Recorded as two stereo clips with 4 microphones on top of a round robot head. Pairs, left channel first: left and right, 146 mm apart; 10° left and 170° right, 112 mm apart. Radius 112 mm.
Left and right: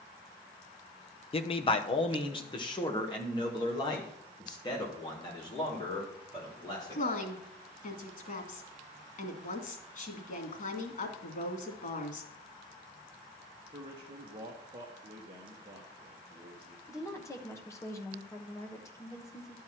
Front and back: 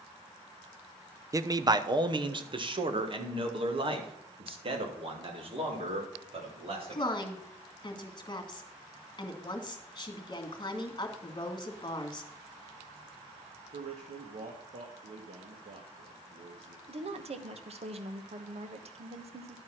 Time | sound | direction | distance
1.3 | a man speaking | 135° left | 0.8 m
6.9 | a woman speaking | 60° left | 2 m
13.7 | a man speaking | 155° right | 1.2 m
16.9 | a woman speaking | 165° left | 1.1 m